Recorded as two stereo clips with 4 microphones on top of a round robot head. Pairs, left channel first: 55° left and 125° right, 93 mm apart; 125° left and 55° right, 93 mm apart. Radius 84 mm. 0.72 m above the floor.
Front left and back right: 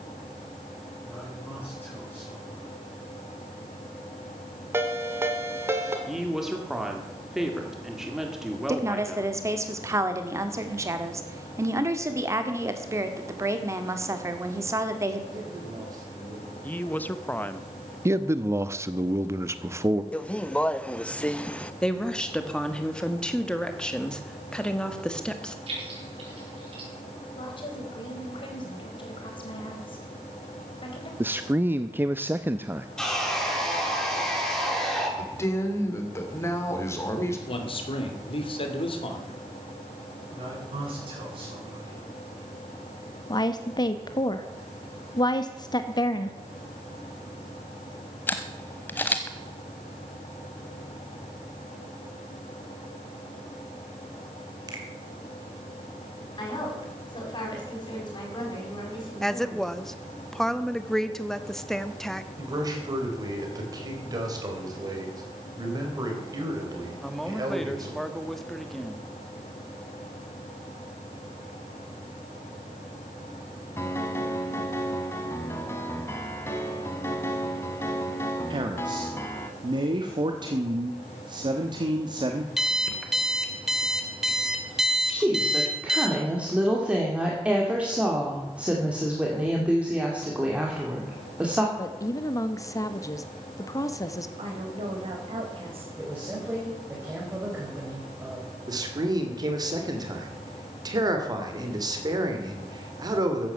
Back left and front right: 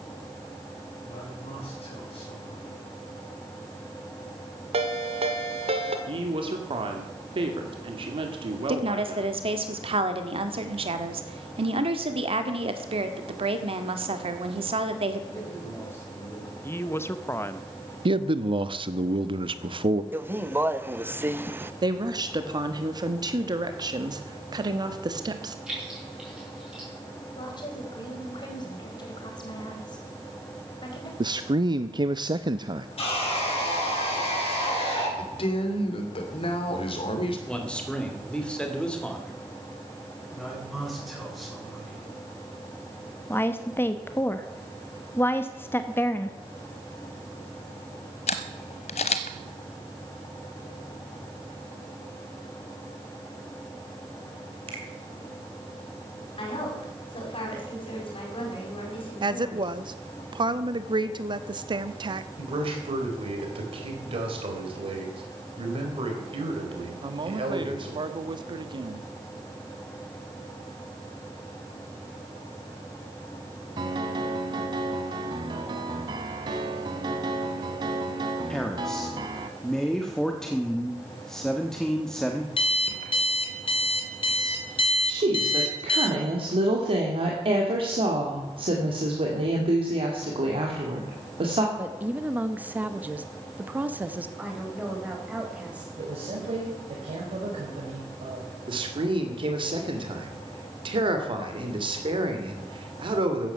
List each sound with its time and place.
1.0 s a man speaking: 125° left, 5.5 m
4.7 s a ringtone: 60° right, 1.9 m
6.1 s a woman speaking: 40° right, 2 m
8.7 s a woman speaking: 65° right, 1.7 m
15.3 s a man speaking: 170° right, 4.5 m
16.6 s a woman speaking: 105° left, 1.0 m
18.1 s a man speaking: 70° right, 0.8 m
20.1 s a man speaking: 10° right, 0.9 m
21.8 s a woman speaking: 25° right, 1.5 m
25.7 s keys jangling: 140° right, 6.5 m
27.4 s a woman speaking: 85° left, 4 m
31.2 s a man speaking: 65° right, 0.6 m
33.0 s sawing: 140° left, 8 m
35.2 s a man speaking: 115° left, 3 m
37.5 s a man speaking: 45° left, 2.5 m
40.3 s a man speaking: 145° right, 8 m
43.3 s a woman speaking: 65° left, 1.0 m
48.3 s a camera shutter: 125° left, 0.8 m
54.7 s a finger snap: 75° right, 3 m
56.4 s a woman speaking: 95° left, 4.5 m
59.2 s a woman speaking: 30° right, 1.0 m
62.4 s a man speaking: 80° right, 4 m
67.0 s a man speaking: 30° right, 1.5 m
73.8 s a piano: 10° right, 1.3 m
78.5 s a man speaking: 150° right, 1.3 m
82.6 s an alarm clock: 150° left, 1.9 m
85.1 s a woman speaking: 50° right, 2.5 m
91.8 s a woman speaking: 15° left, 0.9 m
94.4 s a woman speaking: 130° right, 5 m
96.0 s a man speaking: 55° right, 4 m
98.7 s a man speaking: 80° right, 3 m